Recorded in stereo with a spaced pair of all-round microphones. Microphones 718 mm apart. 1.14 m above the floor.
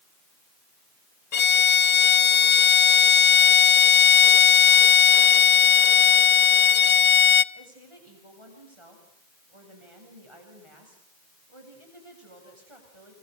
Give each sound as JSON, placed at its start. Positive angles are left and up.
{"t": 1.3, "sound": "a violin", "side_deg": 60, "distance_m": 0.7}
{"t": 7.5, "sound": "a woman speaking", "side_deg": -40, "distance_m": 8.0}